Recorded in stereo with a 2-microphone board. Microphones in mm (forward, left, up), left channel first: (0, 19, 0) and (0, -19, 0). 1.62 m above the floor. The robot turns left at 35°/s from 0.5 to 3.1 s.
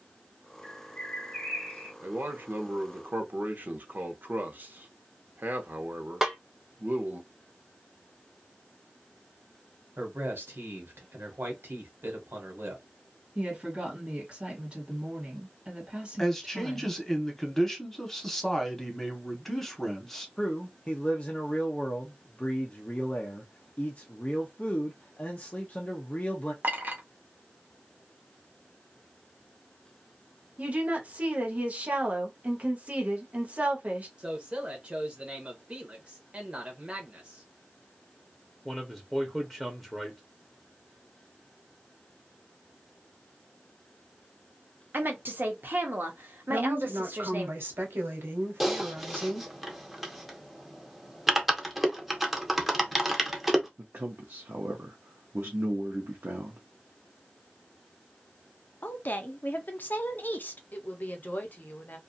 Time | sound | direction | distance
0.6 | a bird | 125° left | 0.9 m
2.0 | a man speaking | 70° right | 0.8 m
6.2 | a snare drum | 5° right (ahead or behind) | 0.8 m
10.0 | a man speaking | 85° right | 1.2 m
13.3 | a woman speaking | 25° right (ahead or behind) | 1.8 m
16.2 | a man speaking | 10° left (ahead or behind) | 0.9 m
20.4 | a man speaking | 40° left (ahead or behind) | 0.5 m
26.6 | a clink | 50° right (ahead or behind) | 0.7 m
30.6 | a woman speaking | 40° right (ahead or behind) | 1.2 m
34.2 | a man speaking | 25° right (ahead or behind) | 0.8 m
38.6 | a man speaking | 5° left (ahead or behind) | 0.7 m
44.9 | a woman speaking | 60° right (ahead or behind) | 0.9 m
46.5 | a woman speaking | 85° right | 1.1 m
48.6 | typing on a keyboard | centre (ahead or behind) | 0.7 m
53.8 | a man speaking | 80° right | 0.6 m
58.8 | a woman speaking | 55° left (ahead or behind) | 0.5 m
60.7 | a woman speaking | 55° left (ahead or behind) | 0.7 m